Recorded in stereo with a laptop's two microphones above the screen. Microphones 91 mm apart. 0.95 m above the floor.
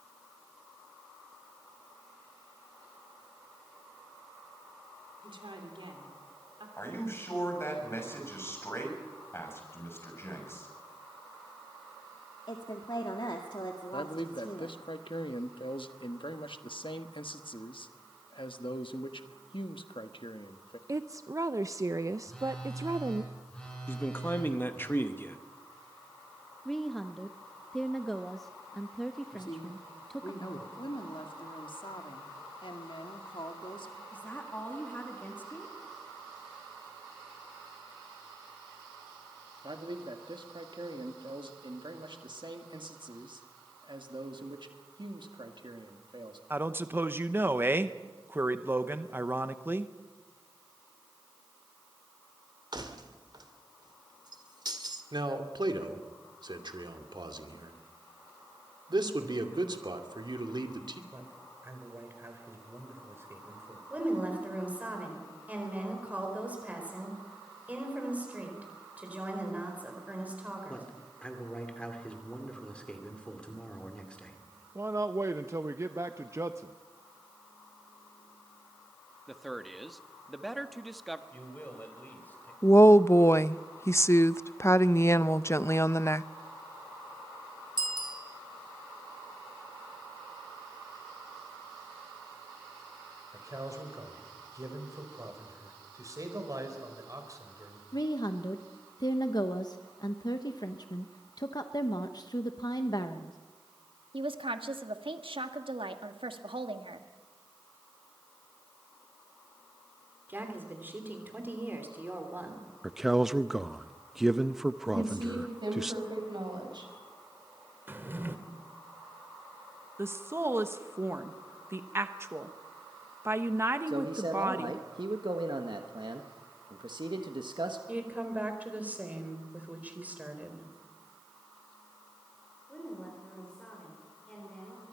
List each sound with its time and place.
5.2 s a woman speaking: 65° right (ahead or behind), 3.5 m
6.8 s a man speaking: 25° left (ahead or behind), 7 m
12.5 s a woman speaking: 55° left (ahead or behind), 1.9 m
13.9 s a man speaking: 70° left (ahead or behind), 1.2 m
20.9 s a woman speaking: 35° right (ahead or behind), 0.5 m
22.2 s a phone buzzing: 10° left (ahead or behind), 6 m
23.9 s a man speaking: 25° left (ahead or behind), 0.9 m
26.6 s a woman speaking: 5° left (ahead or behind), 0.9 m
29.3 s a man speaking: 50° left (ahead or behind), 1.9 m
30.8 s a woman speaking: 65° left (ahead or behind), 1.8 m
34.1 s a woman speaking: 20° left (ahead or behind), 2 m
39.6 s a man speaking: 60° right (ahead or behind), 2 m
46.5 s a man speaking: 25° right (ahead or behind), 0.9 m
52.7 s keys jangling: 55° right (ahead or behind), 2 m
55.1 s a man speaking: 55° right (ahead or behind), 2.5 m
61.1 s a man speaking: 30° right (ahead or behind), 4.5 m
63.9 s a woman speaking: 15° right (ahead or behind), 4.5 m
70.7 s a man speaking: 15° left (ahead or behind), 2.5 m
74.8 s a man speaking: 30° right (ahead or behind), 0.5 m
79.3 s a man speaking: centre (ahead or behind), 1.4 m
81.3 s a man speaking: 20° left (ahead or behind), 4 m
82.6 s a woman speaking: 30° left (ahead or behind), 0.6 m
87.8 s a bicycle bell: 50° right (ahead or behind), 4 m
93.3 s a man speaking: 40° right (ahead or behind), 5 m
97.9 s a woman speaking: 45° left (ahead or behind), 1.1 m
104.1 s a woman speaking: 75° right (ahead or behind), 1.7 m
110.3 s a woman speaking: 20° right (ahead or behind), 3 m
112.8 s a man speaking: 5° right (ahead or behind), 0.6 m
114.9 s a woman speaking: 55° right (ahead or behind), 6 m
117.9 s a drawer: 25° right (ahead or behind), 1.8 m
120.0 s a woman speaking: 25° right (ahead or behind), 1.1 m
123.9 s a man speaking: 55° right (ahead or behind), 1.5 m
127.9 s a woman speaking: 20° right (ahead or behind), 4 m
132.7 s a woman speaking: 15° left (ahead or behind), 4 m